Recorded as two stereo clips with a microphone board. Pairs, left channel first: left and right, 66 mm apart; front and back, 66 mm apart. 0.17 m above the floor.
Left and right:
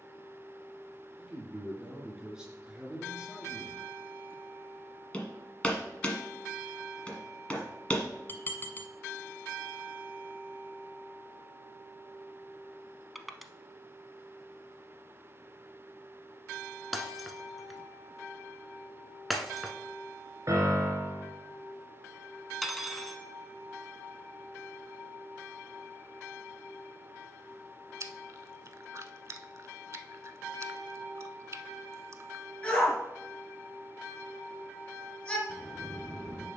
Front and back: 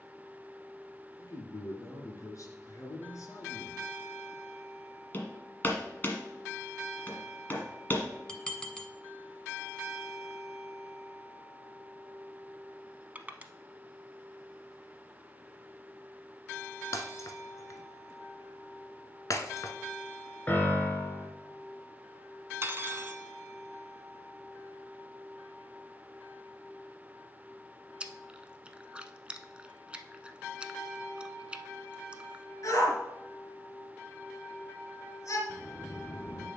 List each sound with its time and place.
1.2 s a man speaking: 15° right, 2.5 m
5.1 s hammering: 30° left, 1.3 m
8.3 s dishes clattering: 65° left, 0.8 m
13.2 s crushing: straight behind, 0.6 m
16.9 s breaking glass: straight ahead, 0.9 m
20.5 s a piano: 65° right, 2.0 m
22.6 s cutlery clinking: straight behind, 0.7 m
28.0 s chewing: 110° right, 0.5 m
32.6 s a shout: 20° left, 2.5 m
35.5 s a sliding door: 15° left, 1.4 m